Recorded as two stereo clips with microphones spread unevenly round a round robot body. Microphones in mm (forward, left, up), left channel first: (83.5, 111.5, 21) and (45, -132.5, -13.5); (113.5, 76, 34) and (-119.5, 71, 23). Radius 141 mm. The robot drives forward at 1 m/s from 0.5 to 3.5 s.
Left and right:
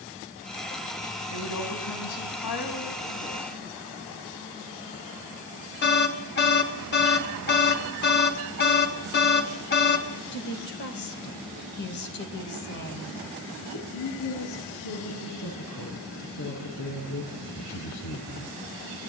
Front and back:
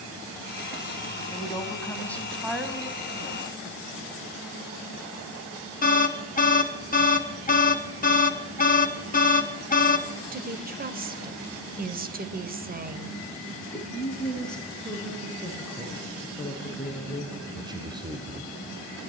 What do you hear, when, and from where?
1.3 s a woman speaking: 75° left, 4 m; by 3.4 s 105° left, 4 m
5.8 s an alarm: 40° left, 1.9 m
10.3 s a woman speaking: 135° left, 2.5 m
13.6 s a woman speaking: 90° left, 6.5 m
17.6 s a man speaking: 110° left, 1.8 m